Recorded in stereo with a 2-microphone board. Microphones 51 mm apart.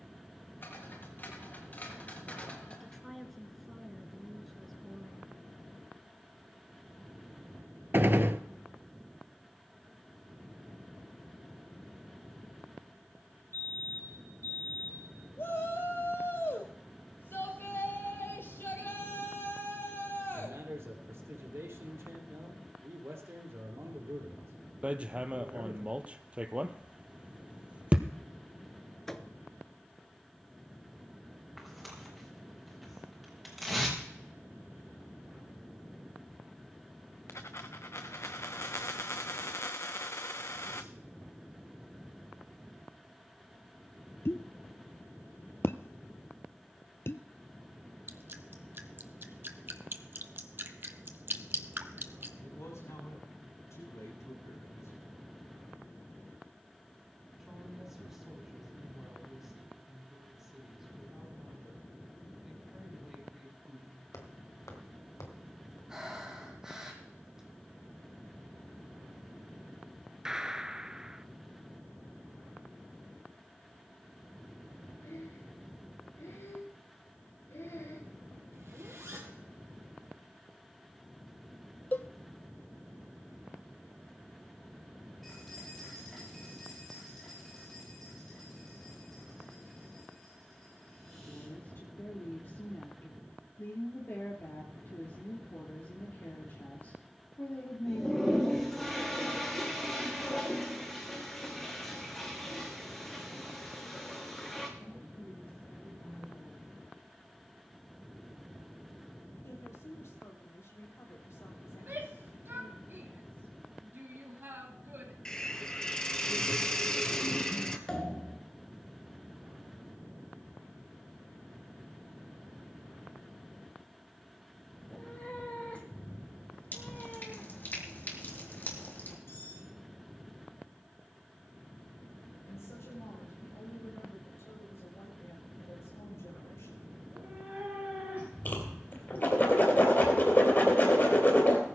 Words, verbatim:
With the triumphant fire the news was born. Woo! Sophie Sugar! In matters of prestidigitation enchantment, we Westerns are among the rudiments. Sledgehammer on mulch. Take one. Leading the bear back to his new quarters in the carriage house, where they would maintain. In their soon-spoken, she recovered her self-possession. Mister Penis, do you have good...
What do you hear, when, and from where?
0.6 s footsteps: 45° left (ahead or behind), 4.5 m; by 3.0 s 20° left (ahead or behind), 4 m
2.7 s a woman speaking: centre (ahead or behind), 1.1 m
7.9 s a gunshot: 45° right (ahead or behind), 0.6 m
13.5 s a fire alarm: 55° left (ahead or behind), 3.5 m
15.4 s a shout: 50° left (ahead or behind), 4.5 m
20.3 s a man speaking: 60° right (ahead or behind), 3 m
24.8 s hammering: 25° right (ahead or behind), 1.0 m
29.1 s a thud: 10° left (ahead or behind), 0.6 m
31.6 s tearing paper: centre (ahead or behind), 4 m
37.3 s a dropped coin: 60° left (ahead or behind), 0.9 m
44.2 s a pop: 55° left (ahead or behind), 0.7 m
48.1 s dripping: 45° right (ahead or behind), 0.8 m
52.4 s a man speaking: 70° left (ahead or behind), 9 m
57.4 s a woman speaking: 10° right (ahead or behind), 5.5 m
64.1 s footsteps: 70° left (ahead or behind), 2.5 m; by 65.8 s 80° left, 3 m
65.9 s breathing: 10° right (ahead or behind), 3 m
70.2 s a gunshot: 10° right (ahead or behind), 0.5 m
75.0 s breathing: 85° left, 5.5 m
78.5 s a zipper: 65° right (ahead or behind), 1.9 m
81.9 s a cowbell: 35° left (ahead or behind), 0.8 m
85.2 s keys jangling: 5° left (ahead or behind), 9.5 m
91.1 s a woman speaking: 50° left (ahead or behind), 3 m
97.9 s a toilet flushing: 5° left (ahead or behind), 3 m
104.8 s a woman speaking: 45° left (ahead or behind), 8 m
109.4 s a woman speaking: 65° left (ahead or behind), 4 m
111.7 s a shout: 50° right (ahead or behind), 3.5 m
115.2 s a hiss: 15° left (ahead or behind), 1.3 m
117.9 s a pop: 20° left (ahead or behind), 1.7 m
124.8 s a cat meowing: 30° left (ahead or behind), 2.5 m
126.7 s dripping: 40° left (ahead or behind), 3.5 m
129.3 s cutlery clinking: 65° left (ahead or behind), 6 m
132.4 s a woman speaking: 65° left (ahead or behind), 7 m
137.0 s a cat meowing: 30° right (ahead or behind), 7.5 m
138.4 s a whoosh: 40° left (ahead or behind), 3.5 m